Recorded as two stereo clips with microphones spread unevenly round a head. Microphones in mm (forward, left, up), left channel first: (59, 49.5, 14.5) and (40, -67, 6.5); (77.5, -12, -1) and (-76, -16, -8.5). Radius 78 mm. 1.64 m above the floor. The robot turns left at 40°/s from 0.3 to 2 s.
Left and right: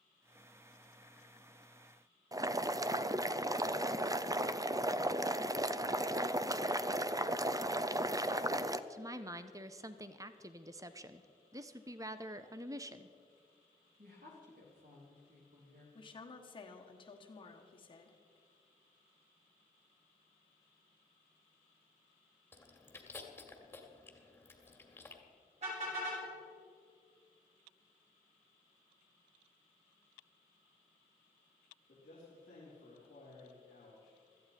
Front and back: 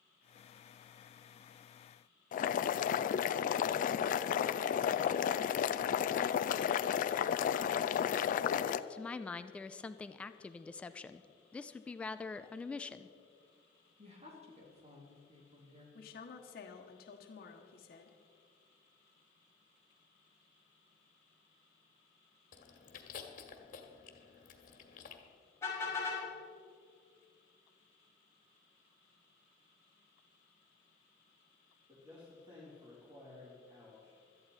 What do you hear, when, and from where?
2.3 s boiling: 35° right, 0.5 m
8.9 s a woman speaking: 65° right, 0.6 m
14.0 s a woman speaking: 130° right, 3 m
15.9 s a woman speaking: 35° left, 1.2 m
22.5 s chewing: 15° left, 1.8 m
25.6 s a car horn: 70° right, 6 m
31.9 s a man speaking: 115° left, 4 m